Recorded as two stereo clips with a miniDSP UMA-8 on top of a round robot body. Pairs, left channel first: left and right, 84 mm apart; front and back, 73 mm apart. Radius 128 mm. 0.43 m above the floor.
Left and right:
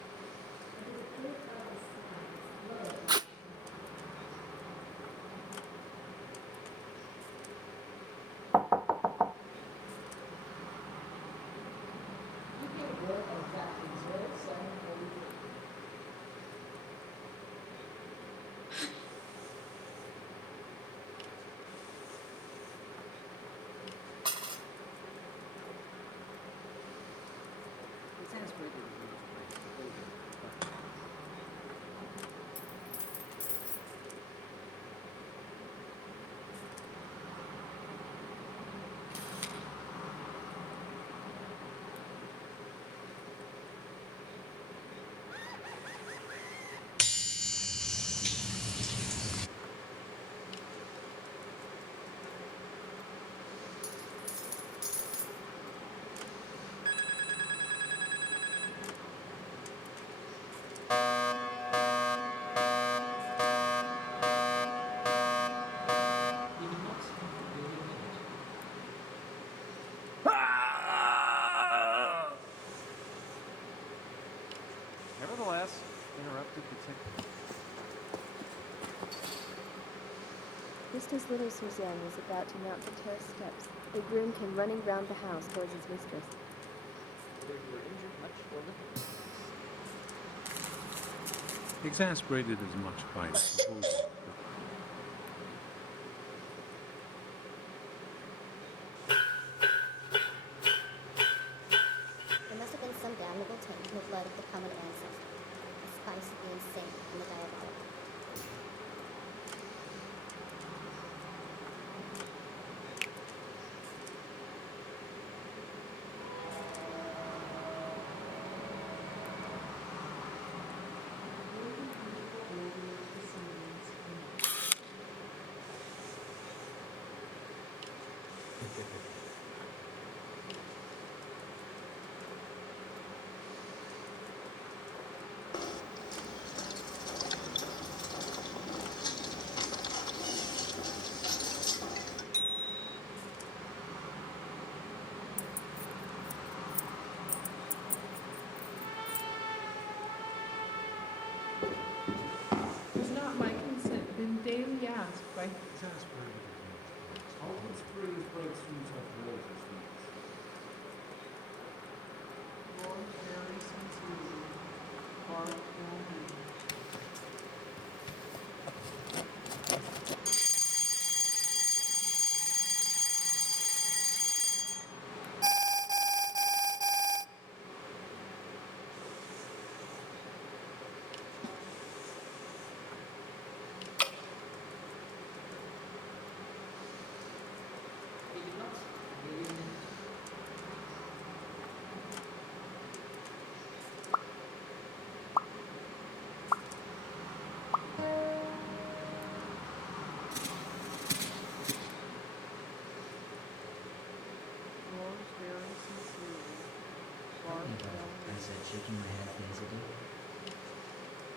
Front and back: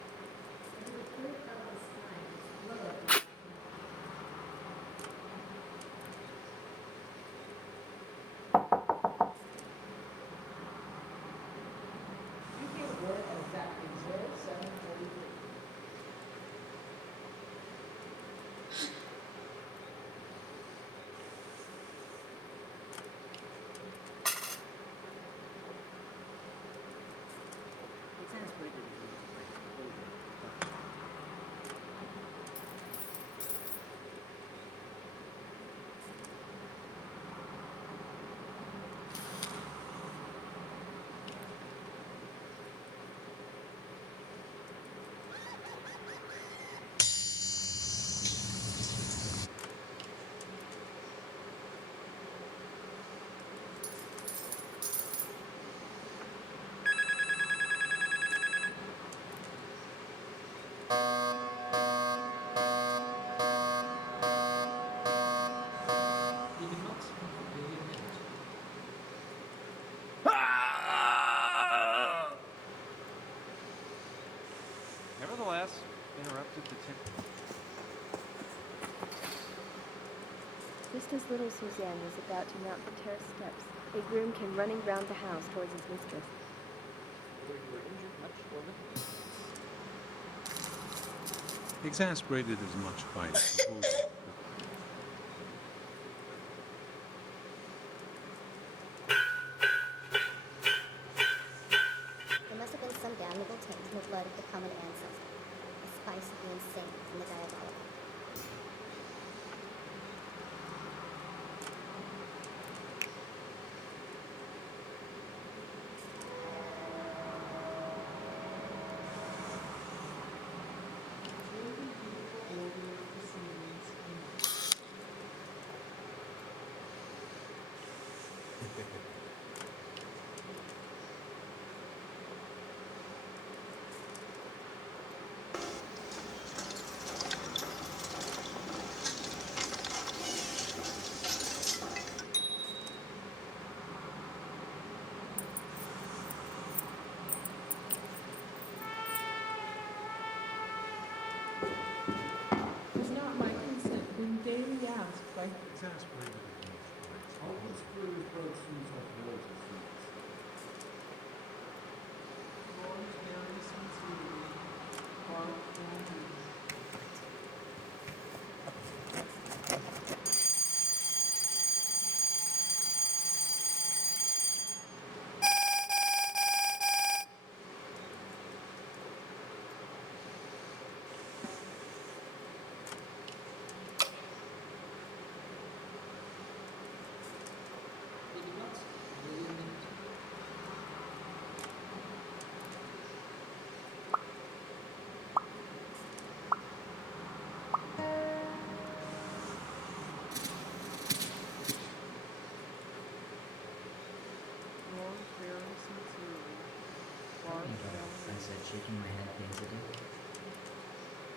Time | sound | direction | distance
0.8 | a woman speaking | 100° right | 7.5 m
3.1 | tape being pulled | 75° right | 0.6 m
8.5 | knocking | 85° right | 0.5 m
12.6 | a woman speaking | 110° right | 10 m
18.7 | a gasp | 175° right | 4.5 m
24.2 | dishes clattering | 90° right | 2 m
28.2 | a man speaking | 130° left | 1.8 m
30.6 | chopping | 110° right | 3 m
32.5 | a dropped coin | 20° left | 2.5 m
39.1 | a camera shutter | 30° right | 7 m
45.3 | laughter | 160° right | 4 m
47.0 | a chime | 5° left | 0.5 m
53.8 | a dropped coin | 175° right | 2.5 m
56.9 | a phone ringing | 85° right | 2.0 m
60.9 | a fire alarm | 170° left | 4.5 m
66.6 | a man speaking | 90° right | 7 m
70.2 | a scream | 85° right | 0.8 m
75.2 | a man speaking | 105° left | 1.2 m
77.0 | running footsteps | 165° right | 2 m
80.9 | a woman speaking | 105° left | 1.0 m
87.4 | a man speaking | 135° left | 1.5 m
89.0 | a guitar | 40° right | 1.0 m
90.5 | crumpling | 155° right | 2.5 m
91.8 | a man speaking | 60° left | 0.8 m
93.3 | a baby crying | 75° right | 0.7 m
99.1 | hammering | 85° left | 1.9 m
102.5 | a woman speaking | 140° right | 2.5 m
108.3 | a clunk | 50° right | 10 m
113.0 | a finger snap | 175° left | 0.6 m
116.2 | a squeak | 135° right | 3.5 m
121.5 | a woman speaking | 100° right | 10 m
124.4 | a camera shutter | 20° left | 0.6 m
128.6 | laughter | 55° left | 2.0 m
135.5 | knocking | 85° left | 1.5 m
142.3 | a bicycle bell | 40° right | 2.5 m
145.4 | keys jangling | 60° left | 1.2 m
148.8 | a trumpet | 70° right | 6.5 m
151.6 | running footsteps | 50° right | 10 m
153.0 | a woman speaking | 170° left | 3 m
155.7 | a man speaking | 50° right | 4 m
157.4 | a man speaking | 175° left | 7.5 m
162.7 | a woman speaking | 20° left | 3.5 m
166.7 | a zipper | 120° left | 0.7 m
170.2 | a fire alarm | 10° left | 2 m
175.4 | an alarm | 100° right | 0.5 m
181.4 | a snare drum | 120° right | 3.5 m
184.0 | dripping | 160° left | 1.5 m
188.3 | a man speaking | 165° right | 9.5 m
194.1 | a pop | 130° left | 0.5 m
198.0 | a guitar | 45° right | 3.5 m
200.3 | a bird | 145° right | 5 m
204.9 | a woman speaking | 135° right | 1.4 m
207.5 | a man speaking | 40° right | 5.5 m